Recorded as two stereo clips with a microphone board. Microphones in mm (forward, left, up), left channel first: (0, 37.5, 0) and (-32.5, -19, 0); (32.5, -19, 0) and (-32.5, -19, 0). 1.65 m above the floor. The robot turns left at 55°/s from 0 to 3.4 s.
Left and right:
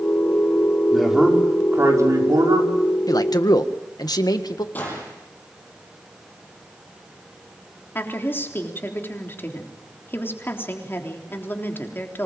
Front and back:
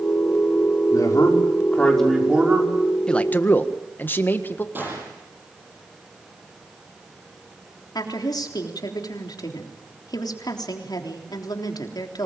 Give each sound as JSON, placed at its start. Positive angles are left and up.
{"t": 0.9, "sound": "a man speaking", "azimuth_deg": -25, "distance_m": 5.5}
{"t": 3.1, "sound": "a man speaking", "azimuth_deg": 80, "distance_m": 1.6}
{"t": 4.8, "sound": "a gunshot", "azimuth_deg": 120, "distance_m": 10.0}
{"t": 8.0, "sound": "a woman speaking", "azimuth_deg": 5, "distance_m": 3.5}